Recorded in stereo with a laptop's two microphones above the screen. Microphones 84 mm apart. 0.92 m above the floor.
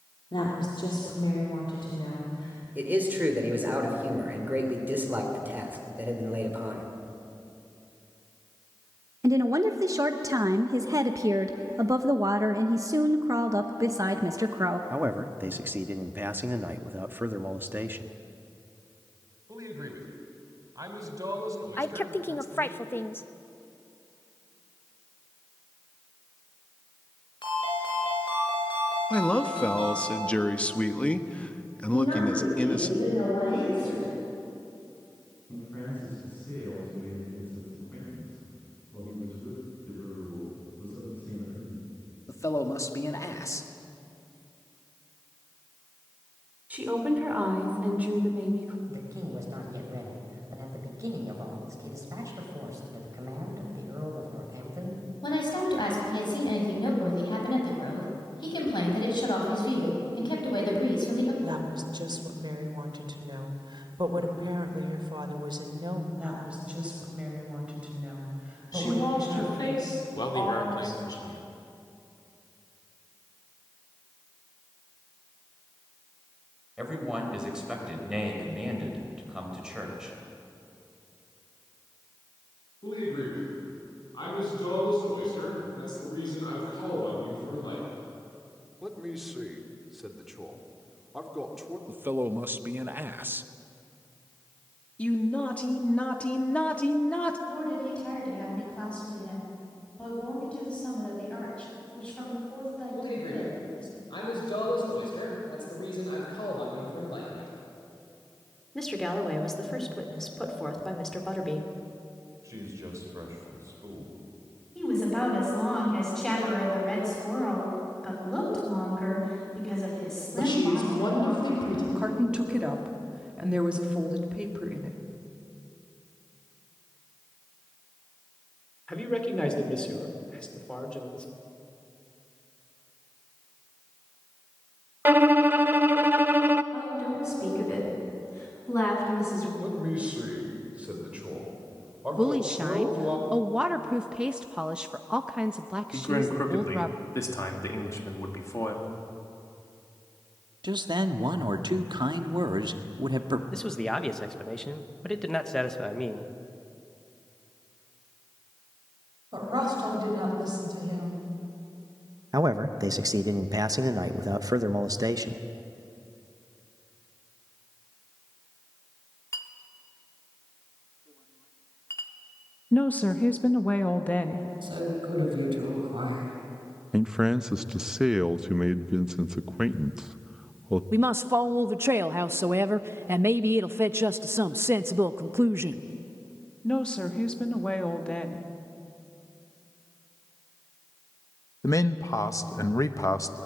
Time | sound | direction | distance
0.3 | a woman speaking | 70° left (ahead or behind) | 2 m
2.8 | a man speaking | 25° right (ahead or behind) | 3 m
9.2 | a woman speaking | 40° right (ahead or behind) | 1.0 m
14.9 | a man speaking | 25° right (ahead or behind) | 1.3 m
19.5 | a man speaking | 45° right (ahead or behind) | 4 m
21.8 | a woman speaking | 25° left (ahead or behind) | 0.7 m
27.4 | a ringtone | 75° left (ahead or behind) | 5.5 m
29.1 | a man speaking | 15° left (ahead or behind) | 1.3 m
31.9 | a woman speaking | 80° left | 5.5 m
35.5 | a man speaking | 20° left (ahead or behind) | 8 m
42.3 | a man speaking | 40° left (ahead or behind) | 2 m
46.7 | a woman speaking | 20° right (ahead or behind) | 2.5 m
48.9 | a man speaking | 40° right (ahead or behind) | 4.5 m
55.2 | a woman speaking | 65° left (ahead or behind) | 5 m
61.4 | a woman speaking | 65° right (ahead or behind) | 3.5 m
66.2 | a woman speaking | 15° right (ahead or behind) | 4.5 m
68.7 | a woman speaking | 50° left (ahead or behind) | 7.5 m
70.2 | a man speaking | 60° left (ahead or behind) | 2.5 m
76.8 | a man speaking | 10° right (ahead or behind) | 3.5 m
82.8 | a man speaking | 60° left (ahead or behind) | 10 m
88.8 | a man speaking | 5° right (ahead or behind) | 3 m
91.9 | a man speaking | 25° right (ahead or behind) | 1.0 m
95.0 | a woman speaking | 15° left (ahead or behind) | 1.7 m
97.5 | a woman speaking | 15° left (ahead or behind) | 7.5 m
103.0 | a man speaking | 75° left (ahead or behind) | 3.5 m
108.8 | a woman speaking | 5° left (ahead or behind) | 2 m
112.4 | a man speaking | 40° right (ahead or behind) | 3.5 m
114.8 | a woman speaking | 5° left (ahead or behind) | 7 m
120.4 | a woman speaking | 70° left (ahead or behind) | 4 m
122.0 | a woman speaking | 15° right (ahead or behind) | 1.9 m
128.9 | a man speaking | 10° left (ahead or behind) | 2 m
135.1 | a violin | 25° right (ahead or behind) | 0.7 m
136.7 | a woman speaking | 35° left (ahead or behind) | 9 m
139.6 | a man speaking | 15° right (ahead or behind) | 3.5 m
142.2 | a woman speaking | 10° right (ahead or behind) | 0.5 m
145.9 | a man speaking | 40° left (ahead or behind) | 2 m
150.6 | a man speaking | 65° right (ahead or behind) | 1.4 m
153.5 | a man speaking | 5° left (ahead or behind) | 1.0 m
159.3 | a woman speaking | 55° right (ahead or behind) | 5.5 m
162.3 | a man speaking | 45° right (ahead or behind) | 0.8 m
169.3 | a clink | 35° left (ahead or behind) | 1.1 m
172.7 | a woman speaking | 20° left (ahead or behind) | 1.0 m
174.6 | a man speaking | 80° right | 5.5 m
176.9 | a man speaking | 10° right (ahead or behind) | 0.8 m
180.9 | a woman speaking | 30° right (ahead or behind) | 0.5 m
186.6 | a woman speaking | 10° left (ahead or behind) | 1.2 m
191.6 | a man speaking | 40° left (ahead or behind) | 0.9 m